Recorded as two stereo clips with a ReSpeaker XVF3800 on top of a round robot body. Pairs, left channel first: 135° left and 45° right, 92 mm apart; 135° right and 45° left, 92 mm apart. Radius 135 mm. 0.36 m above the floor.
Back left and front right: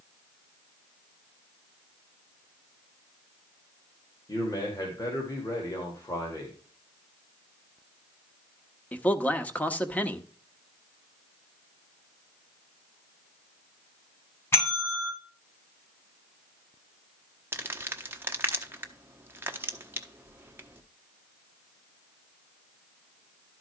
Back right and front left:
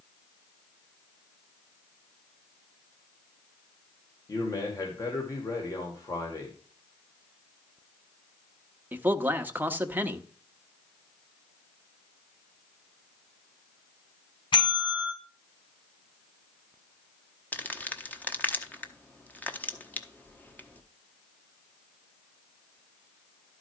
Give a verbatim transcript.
Your man had better be ready on Friday. A full glass costs a penny.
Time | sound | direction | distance
4.3 | a man speaking | straight behind | 2.5 m
8.9 | a man speaking | 85° left | 1.1 m
14.5 | a bell | 165° right | 3.5 m
17.5 | crumpling | 80° right | 1.3 m